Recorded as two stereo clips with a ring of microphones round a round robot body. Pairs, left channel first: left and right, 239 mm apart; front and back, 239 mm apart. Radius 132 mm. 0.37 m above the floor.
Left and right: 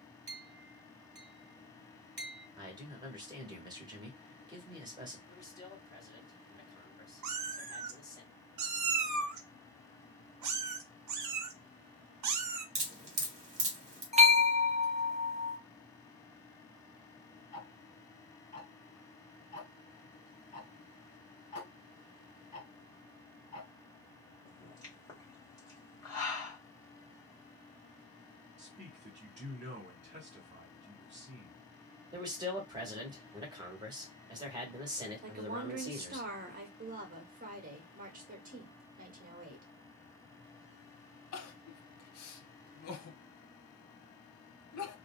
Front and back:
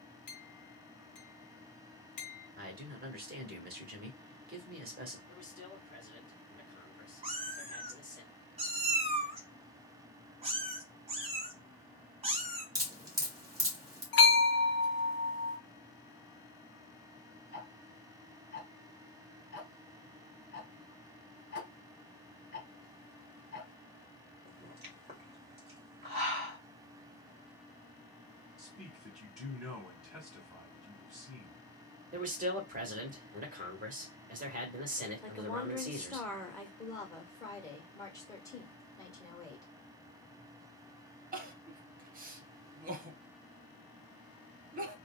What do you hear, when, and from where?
0.3 s a clink: 55° right, 1.1 m
2.6 s a man speaking: 155° right, 1.1 m
5.3 s a man speaking: 25° left, 1.8 m
7.2 s a cat meowing: 110° right, 0.6 m
12.8 s dripping: 115° right, 1.3 m
14.1 s a bell: 35° right, 0.8 m
17.5 s ticking: 30° left, 2.0 m
24.4 s a pop: 150° left, 1.6 m
28.6 s a man speaking: 95° right, 1.5 m
32.1 s a man speaking: 150° right, 1.1 m
35.2 s a woman speaking: 80° right, 1.0 m
36.8 s a woman speaking: 70° right, 1.1 m
41.3 s crying: 125° left, 0.7 m